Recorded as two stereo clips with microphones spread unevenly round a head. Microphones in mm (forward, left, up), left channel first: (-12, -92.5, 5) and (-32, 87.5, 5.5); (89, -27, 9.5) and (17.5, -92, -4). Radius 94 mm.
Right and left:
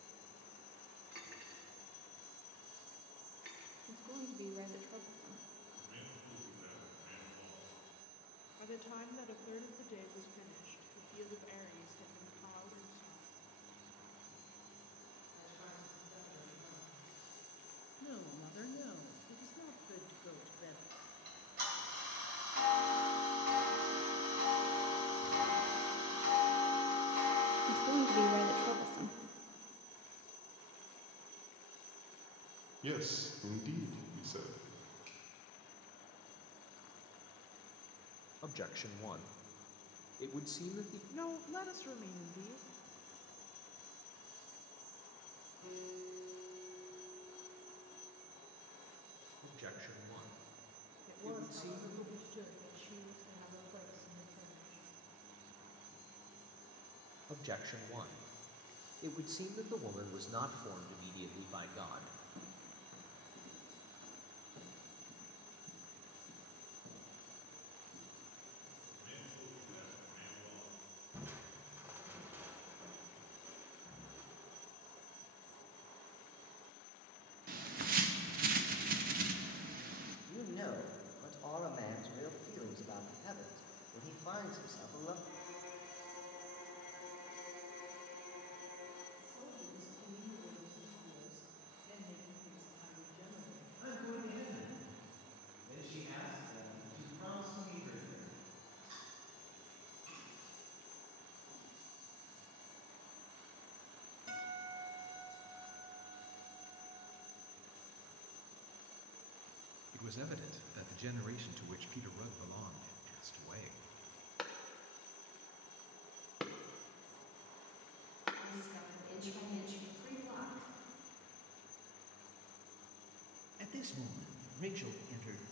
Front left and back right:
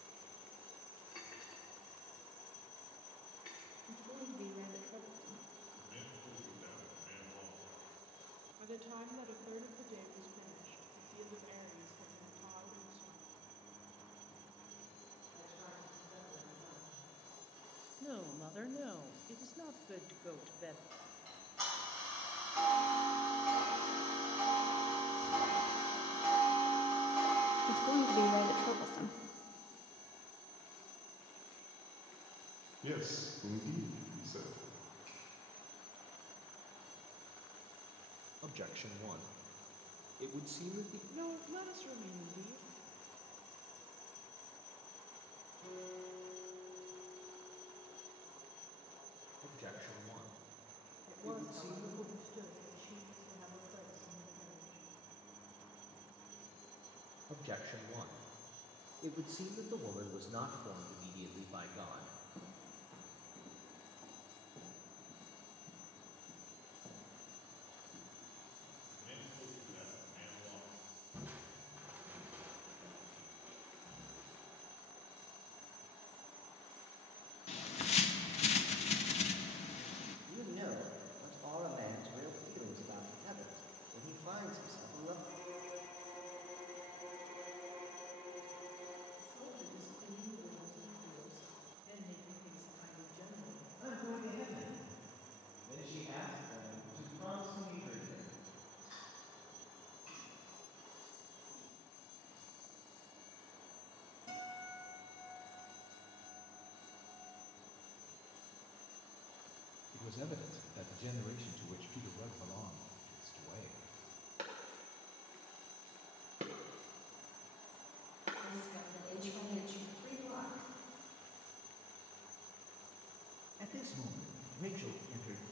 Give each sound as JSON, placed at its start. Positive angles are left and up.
{"t": 1.1, "sound": "cutlery clinking", "azimuth_deg": 80, "distance_m": 1.2}
{"t": 3.9, "sound": "a woman speaking", "azimuth_deg": 160, "distance_m": 1.0}
{"t": 5.8, "sound": "a man speaking", "azimuth_deg": 75, "distance_m": 3.0}
{"t": 8.6, "sound": "a woman speaking", "azimuth_deg": -135, "distance_m": 1.0}
{"t": 15.3, "sound": "a woman speaking", "azimuth_deg": 120, "distance_m": 4.5}
{"t": 18.0, "sound": "a woman speaking", "azimuth_deg": -50, "distance_m": 0.7}
{"t": 20.9, "sound": "ticking", "azimuth_deg": 125, "distance_m": 3.5}
{"t": 27.7, "sound": "a woman speaking", "azimuth_deg": 40, "distance_m": 0.5}
{"t": 32.8, "sound": "a man speaking", "azimuth_deg": 155, "distance_m": 1.1}
{"t": 35.1, "sound": "a finger snap", "azimuth_deg": 135, "distance_m": 3.0}
{"t": 38.4, "sound": "a man speaking", "azimuth_deg": -155, "distance_m": 0.6}
{"t": 41.1, "sound": "a woman speaking", "azimuth_deg": -160, "distance_m": 0.5}
{"t": 45.6, "sound": "a guitar", "azimuth_deg": 95, "distance_m": 3.5}
{"t": 49.4, "sound": "a man speaking", "azimuth_deg": 115, "distance_m": 1.4}
{"t": 51.1, "sound": "a woman speaking", "azimuth_deg": 150, "distance_m": 1.5}
{"t": 57.3, "sound": "a man speaking", "azimuth_deg": 165, "distance_m": 0.9}
{"t": 62.4, "sound": "footsteps", "azimuth_deg": 100, "distance_m": 4.0}
{"t": 68.9, "sound": "a man speaking", "azimuth_deg": 85, "distance_m": 4.5}
{"t": 71.1, "sound": "crushing", "azimuth_deg": 155, "distance_m": 0.6}
{"t": 77.5, "sound": "a bird", "azimuth_deg": 50, "distance_m": 0.7}
{"t": 80.3, "sound": "a man speaking", "azimuth_deg": -150, "distance_m": 1.5}
{"t": 85.2, "sound": "a violin", "azimuth_deg": 90, "distance_m": 3.0}
{"t": 89.2, "sound": "a woman speaking", "azimuth_deg": 35, "distance_m": 4.0}
{"t": 93.8, "sound": "a man speaking", "azimuth_deg": 130, "distance_m": 4.5}
{"t": 98.8, "sound": "chewing", "azimuth_deg": 105, "distance_m": 6.0}
{"t": 104.3, "sound": "a guitar", "azimuth_deg": 160, "distance_m": 3.0}
{"t": 109.9, "sound": "a man speaking", "azimuth_deg": 105, "distance_m": 0.7}
{"t": 114.4, "sound": "a clap", "azimuth_deg": -175, "distance_m": 1.0}
{"t": 118.4, "sound": "a woman speaking", "azimuth_deg": 75, "distance_m": 5.5}
{"t": 123.6, "sound": "a man speaking", "azimuth_deg": 145, "distance_m": 1.1}